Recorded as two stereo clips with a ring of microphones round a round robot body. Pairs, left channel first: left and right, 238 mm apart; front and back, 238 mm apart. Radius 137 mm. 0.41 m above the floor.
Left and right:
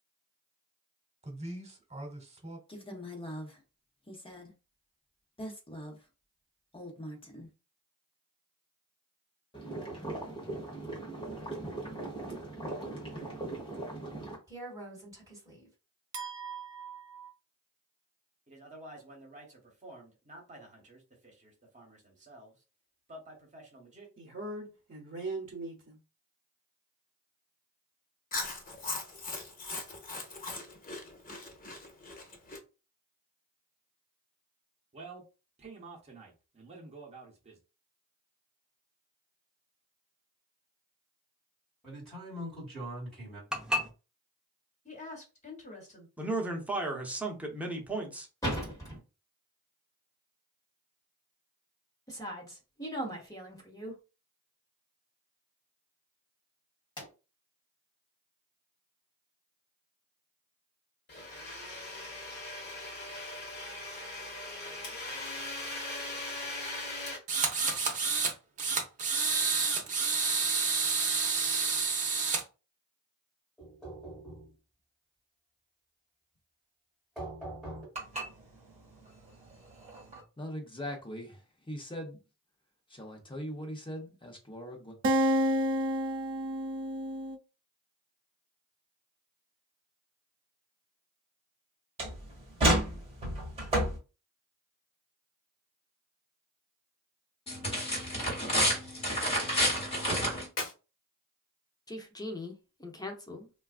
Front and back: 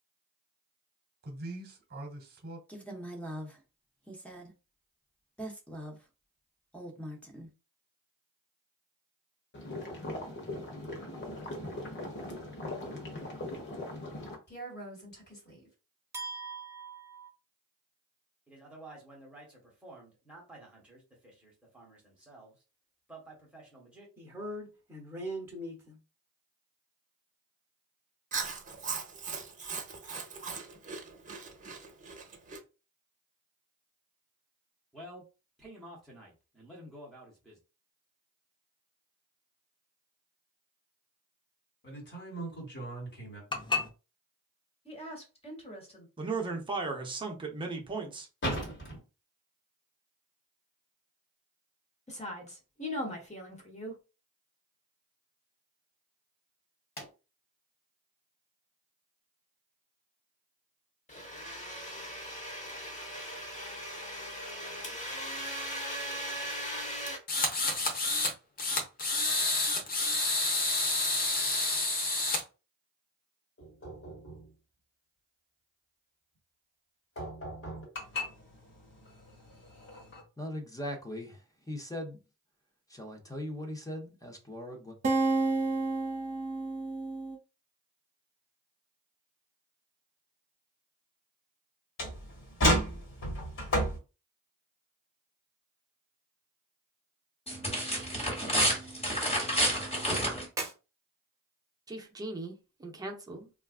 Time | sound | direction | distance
1.2 | a man speaking | 145° right | 1.2 m
2.7 | a woman speaking | 75° left | 0.9 m
9.5 | boiling | 25° left | 1.0 m
14.5 | a woman speaking | 20° right | 1.7 m
16.1 | a clink | 100° right | 0.8 m
18.5 | a man speaking | 100° right | 1.2 m
24.2 | a man speaking | 100° right | 0.9 m
28.3 | chewing | 130° left | 0.8 m
34.9 | a man speaking | 85° right | 0.8 m
41.8 | a man speaking | 5° left | 1.8 m
43.5 | dishes clattering | 10° right | 0.5 m
44.9 | a woman speaking | 50° left | 1.6 m
46.2 | a man speaking | 165° right | 0.8 m
48.4 | a door slam | 15° left | 1.3 m
52.1 | a woman speaking | 25° left | 1.1 m
57.0 | a pop | 25° left | 2.0 m
61.1 | a blender | 50° left | 0.9 m
67.3 | a drill | 40° right | 0.7 m
73.6 | knocking | straight ahead | 1.5 m
78.0 | dishes clattering | 30° right | 1.3 m
80.4 | a man speaking | 55° left | 0.8 m
85.0 | a guitar | 115° right | 0.5 m
92.0 | a door slam | 25° right | 1.3 m
97.5 | tearing paper | 40° left | 1.7 m
100.6 | a clap | 105° left | 1.0 m
101.9 | a woman speaking | 135° left | 0.7 m